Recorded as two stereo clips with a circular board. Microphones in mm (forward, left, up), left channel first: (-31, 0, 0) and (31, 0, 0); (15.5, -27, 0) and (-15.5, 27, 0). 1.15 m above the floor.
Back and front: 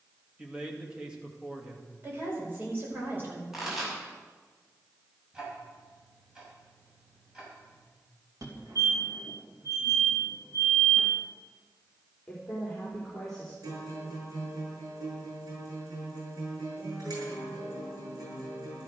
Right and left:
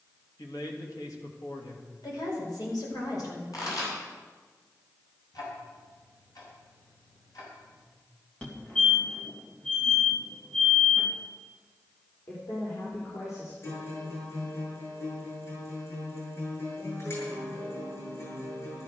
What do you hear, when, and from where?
0.4 s a man speaking: 75° right, 2.5 m
2.0 s a woman speaking: 60° right, 5.5 m
3.5 s a pop: 85° right, 6.5 m
5.3 s ticking: 75° right, 6.5 m
8.4 s a fire alarm: 5° left, 3 m
12.3 s a woman speaking: 95° right, 3.5 m
13.6 s a guitar: 10° right, 8 m